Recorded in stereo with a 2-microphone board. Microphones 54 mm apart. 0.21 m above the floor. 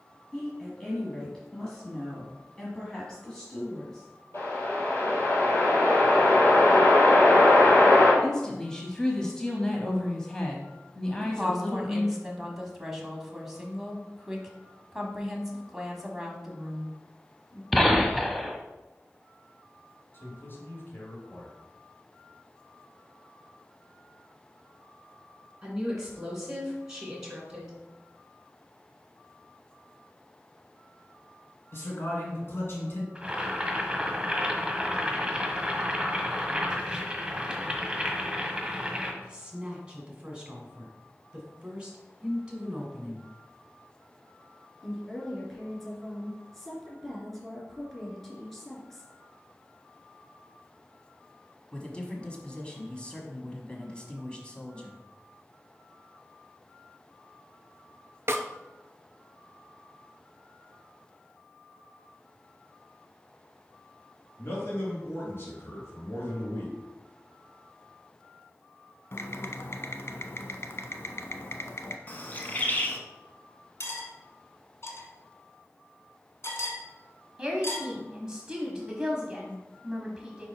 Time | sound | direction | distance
0.3 | a woman speaking | 10° left (ahead or behind) | 1.5 m
4.3 | a whoosh | 45° left (ahead or behind) | 3 m
8.2 | a woman speaking | 15° left (ahead or behind) | 1.0 m
11.2 | a woman speaking | 10° right (ahead or behind) | 1.2 m
17.7 | a gunshot | centre (ahead or behind) | 0.6 m
20.1 | a man speaking | 45° left (ahead or behind) | 2 m
25.6 | a woman speaking | 15° right (ahead or behind) | 2.5 m
31.7 | a man speaking | 45° left (ahead or behind) | 2.5 m
33.1 | boiling | 15° right (ahead or behind) | 1.6 m
39.2 | a woman speaking | 20° right (ahead or behind) | 1.9 m
44.8 | a woman speaking | centre (ahead or behind) | 2.5 m
51.7 | a man speaking | 20° left (ahead or behind) | 1.3 m
58.3 | a snare drum | 55° right (ahead or behind) | 0.7 m
64.4 | a man speaking | 45° left (ahead or behind) | 3 m
69.1 | typing on a keyboard | 55° left (ahead or behind) | 0.7 m
72.1 | a bird | 35° left (ahead or behind) | 0.9 m
73.8 | cutlery clinking | 50° left (ahead or behind) | 1.1 m
77.4 | a woman speaking | 15° right (ahead or behind) | 1.0 m